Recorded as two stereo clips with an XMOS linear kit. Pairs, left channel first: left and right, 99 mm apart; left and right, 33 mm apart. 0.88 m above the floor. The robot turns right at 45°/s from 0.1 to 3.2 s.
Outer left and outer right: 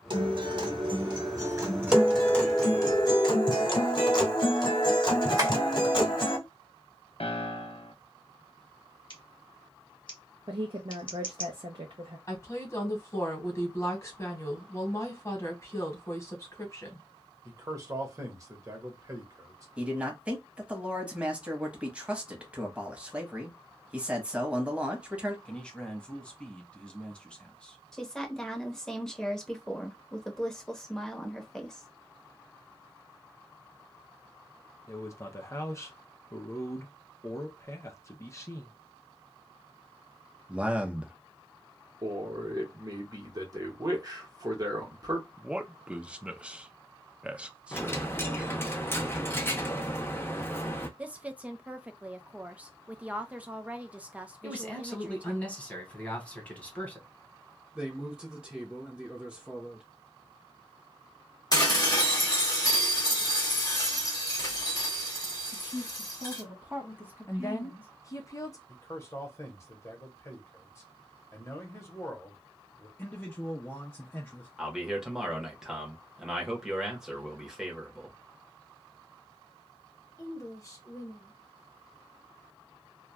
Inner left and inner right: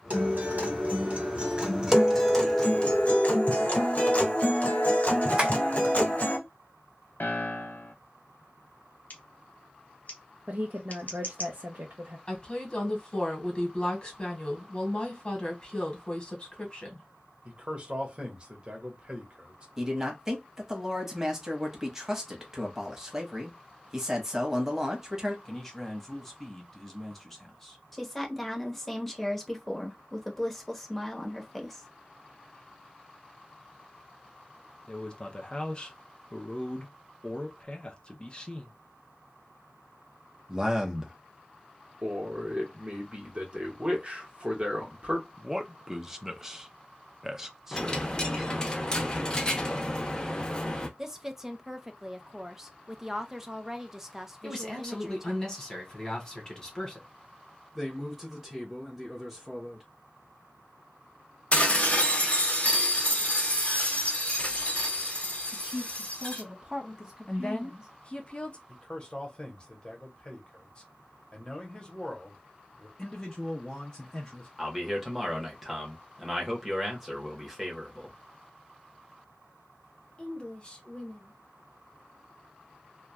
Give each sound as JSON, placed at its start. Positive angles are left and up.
{"t": 0.1, "sound": "a guitar", "azimuth_deg": -105, "distance_m": 1.2}
{"t": 1.9, "sound": "a guitar", "azimuth_deg": -10, "distance_m": 1.1}
{"t": 5.4, "sound": "tapping", "side_deg": -35, "distance_m": 1.2}
{"t": 7.2, "sound": "a piano", "side_deg": 70, "distance_m": 0.6}
{"t": 9.1, "sound": "scissors", "side_deg": 55, "distance_m": 1.1}
{"t": 10.5, "sound": "a woman speaking", "side_deg": -55, "distance_m": 0.6}
{"t": 12.3, "sound": "a woman speaking", "side_deg": 30, "distance_m": 1.3}
{"t": 17.4, "sound": "a man speaking", "side_deg": -35, "distance_m": 1.2}
{"t": 19.8, "sound": "a man speaking", "side_deg": -10, "distance_m": 1.1}
{"t": 25.4, "sound": "a man speaking", "side_deg": 10, "distance_m": 1.0}
{"t": 27.9, "sound": "a woman speaking", "side_deg": 5, "distance_m": 0.9}
{"t": 34.9, "sound": "a man speaking", "side_deg": 30, "distance_m": 0.6}
{"t": 40.5, "sound": "a man speaking", "side_deg": -10, "distance_m": 0.7}
{"t": 42.0, "sound": "a man speaking", "side_deg": -40, "distance_m": 1.1}
{"t": 45.4, "sound": "a man speaking", "side_deg": -10, "distance_m": 0.5}
{"t": 47.7, "sound": "a dropped coin", "side_deg": 25, "distance_m": 0.6}
{"t": 51.0, "sound": "a woman speaking", "side_deg": -15, "distance_m": 0.6}
{"t": 54.4, "sound": "a man speaking", "side_deg": 15, "distance_m": 1.3}
{"t": 57.8, "sound": "a man speaking", "side_deg": -10, "distance_m": 0.8}
{"t": 61.5, "sound": "dishes clattering", "side_deg": 40, "distance_m": 1.0}
{"t": 65.5, "sound": "a woman speaking", "side_deg": -20, "distance_m": 1.3}
{"t": 67.3, "sound": "a woman speaking", "side_deg": 35, "distance_m": 0.6}
{"t": 68.7, "sound": "a man speaking", "side_deg": 30, "distance_m": 1.1}
{"t": 73.0, "sound": "a man speaking", "side_deg": 25, "distance_m": 0.6}
{"t": 74.6, "sound": "a man speaking", "side_deg": -5, "distance_m": 1.1}
{"t": 80.2, "sound": "a woman speaking", "side_deg": 30, "distance_m": 1.0}